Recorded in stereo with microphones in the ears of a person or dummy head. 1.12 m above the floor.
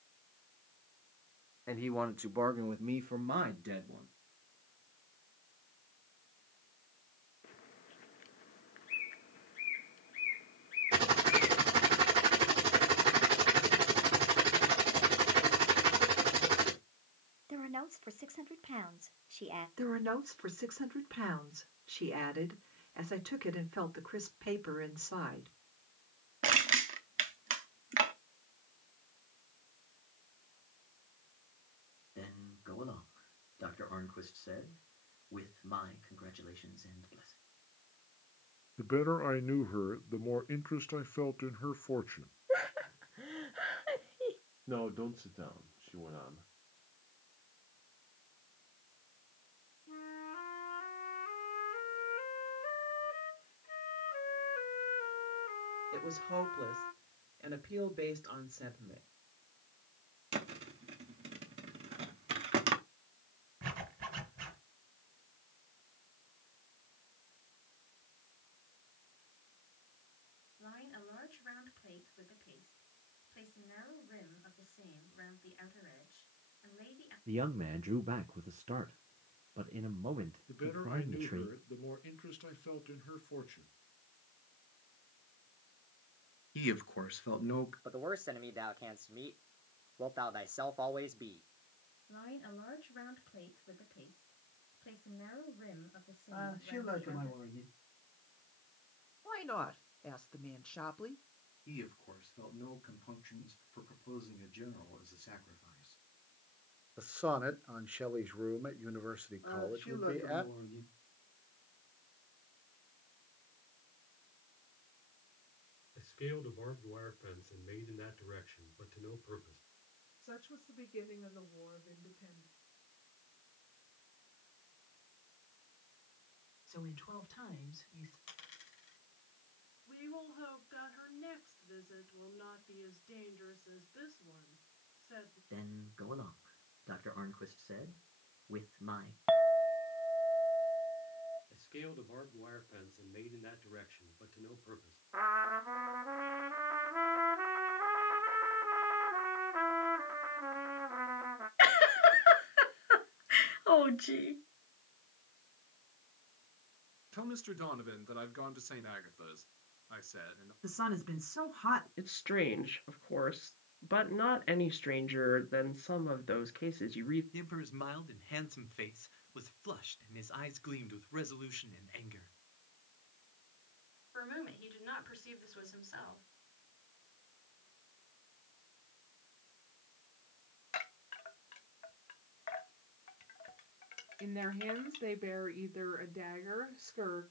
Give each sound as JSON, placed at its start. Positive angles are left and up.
{"t": 1.7, "sound": "a man speaking", "side_deg": 10, "distance_m": 1.0}
{"t": 7.4, "sound": "a bird", "side_deg": 50, "distance_m": 0.6}
{"t": 10.9, "sound": "typing on a keyboard", "side_deg": -35, "distance_m": 1.5}
{"t": 17.5, "sound": "a woman speaking", "side_deg": -25, "distance_m": 1.0}
{"t": 19.8, "sound": "a woman speaking", "side_deg": -75, "distance_m": 1.7}
{"t": 26.4, "sound": "crushing", "side_deg": -45, "distance_m": 1.0}
{"t": 32.1, "sound": "a man speaking", "side_deg": 45, "distance_m": 2.5}
{"t": 38.8, "sound": "a man speaking", "side_deg": 10, "distance_m": 0.6}
{"t": 42.5, "sound": "laughter", "side_deg": -5, "distance_m": 0.8}
{"t": 44.7, "sound": "a man speaking", "side_deg": -15, "distance_m": 1.2}
{"t": 49.9, "sound": "a flute", "side_deg": 40, "distance_m": 0.8}
{"t": 55.9, "sound": "a woman speaking", "side_deg": -45, "distance_m": 1.7}
{"t": 60.3, "sound": "a thud", "side_deg": -40, "distance_m": 0.8}
{"t": 63.6, "sound": "a zipper", "side_deg": -60, "distance_m": 2.5}
{"t": 70.6, "sound": "a woman speaking", "side_deg": 55, "distance_m": 4.0}
{"t": 77.3, "sound": "a man speaking", "side_deg": -35, "distance_m": 0.6}
{"t": 80.5, "sound": "a man speaking", "side_deg": 65, "distance_m": 1.4}
{"t": 86.5, "sound": "a man speaking", "side_deg": 65, "distance_m": 0.9}
{"t": 87.8, "sound": "a man speaking", "side_deg": -15, "distance_m": 1.0}
{"t": 92.1, "sound": "a woman speaking", "side_deg": 60, "distance_m": 2.5}
{"t": 96.3, "sound": "a man speaking", "side_deg": 35, "distance_m": 3.0}
{"t": 99.2, "sound": "a woman speaking", "side_deg": 10, "distance_m": 0.9}
{"t": 101.7, "sound": "a man speaking", "side_deg": 35, "distance_m": 3.0}
{"t": 107.0, "sound": "a man speaking", "side_deg": -5, "distance_m": 1.1}
{"t": 109.4, "sound": "a man speaking", "side_deg": 60, "distance_m": 3.5}
{"t": 116.0, "sound": "a man speaking", "side_deg": 45, "distance_m": 4.0}
{"t": 120.2, "sound": "a woman speaking", "side_deg": 55, "distance_m": 2.0}
{"t": 126.7, "sound": "a woman speaking", "side_deg": 50, "distance_m": 3.5}
{"t": 128.3, "sound": "a dropped coin", "side_deg": 80, "distance_m": 3.0}
{"t": 129.9, "sound": "a woman speaking", "side_deg": 70, "distance_m": 2.5}
{"t": 135.5, "sound": "a man speaking", "side_deg": -65, "distance_m": 0.9}
{"t": 139.3, "sound": "a clink", "side_deg": -5, "distance_m": 0.6}
{"t": 141.5, "sound": "a man speaking", "side_deg": 40, "distance_m": 2.5}
{"t": 145.1, "sound": "a trumpet", "side_deg": -10, "distance_m": 1.0}
{"t": 151.6, "sound": "a giggle", "side_deg": 65, "distance_m": 1.2}
{"t": 157.1, "sound": "a man speaking", "side_deg": -65, "distance_m": 1.1}
{"t": 160.6, "sound": "a woman speaking", "side_deg": -70, "distance_m": 1.2}
{"t": 162.0, "sound": "a woman speaking", "side_deg": 50, "distance_m": 0.9}
{"t": 167.3, "sound": "a man speaking", "side_deg": 65, "distance_m": 1.0}
{"t": 174.1, "sound": "a woman speaking", "side_deg": 75, "distance_m": 4.0}
{"t": 180.7, "sound": "a chime", "side_deg": 35, "distance_m": 1.0}
{"t": 184.2, "sound": "a woman speaking", "side_deg": -35, "distance_m": 1.5}